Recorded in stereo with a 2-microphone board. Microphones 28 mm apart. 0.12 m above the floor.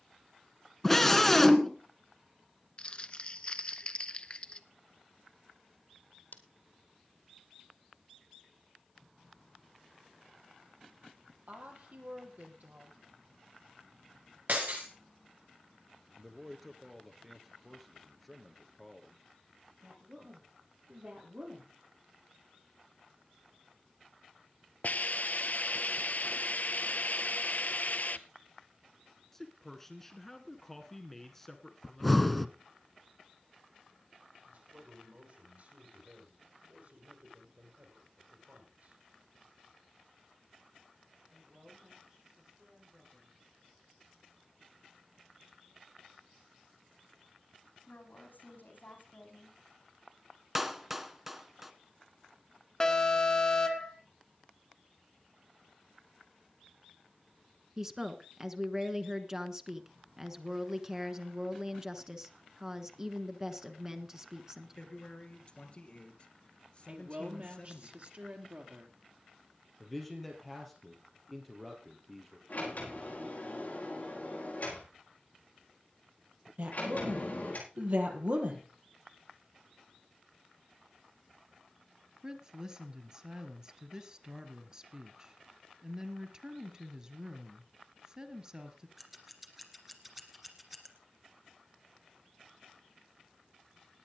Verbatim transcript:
Ah, he were a good dog. The boy took all the fancy horses and trimmings at college. That woman, that woman. Sick persons should have their coffee made separate from the food. Struggle emotions seem to have more significance than ever at defiance. And well met, sister and brother. My words seem to exasperate me. He spoke, as we rarely heard John speak, as worldly cares and worldly injustice cause even the best of men to speak sometimes. February twenty-eighth, seventeen seventy. A well-matched sister and brother. The vision that passed me interrupted these reflections. That woman, that woman. Prince listened in silence to this startling speech, and then returning to his room, set himself to...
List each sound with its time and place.
0.8 s a scream: 5° left (ahead or behind), 1.4 m
2.8 s crumpling: 35° left (ahead or behind), 0.7 m
6.3 s scissors: 70° left (ahead or behind), 1.8 m
11.5 s a woman speaking: 65° right (ahead or behind), 4 m
14.5 s breaking glass: 70° right (ahead or behind), 7.5 m
16.2 s a man speaking: centre (ahead or behind), 1.8 m
19.8 s a woman speaking: 40° right (ahead or behind), 5.5 m
24.8 s a hiss: 65° left (ahead or behind), 0.7 m
29.3 s a man speaking: 10° left (ahead or behind), 1.1 m
31.8 s breathing: centre (ahead or behind), 0.5 m
34.5 s a man speaking: 65° right (ahead or behind), 5 m
41.3 s a woman speaking: 25° right (ahead or behind), 6 m
47.9 s a woman speaking: 75° left (ahead or behind), 5.5 m
50.5 s a clap: 10° right (ahead or behind), 1.0 m
52.8 s an alarm: 20° left (ahead or behind), 1.8 m
57.8 s a woman speaking: 20° right (ahead or behind), 1.2 m
64.8 s a man speaking: 35° left (ahead or behind), 2.5 m
66.9 s a woman speaking: 50° right (ahead or behind), 2.5 m
69.8 s a man speaking: centre (ahead or behind), 3 m
72.5 s a sliding door: 55° left (ahead or behind), 10 m
76.6 s a woman speaking: 60° right (ahead or behind), 4.5 m
82.2 s a woman speaking: 25° right (ahead or behind), 2.0 m
89.0 s scissors: 10° right (ahead or behind), 2.5 m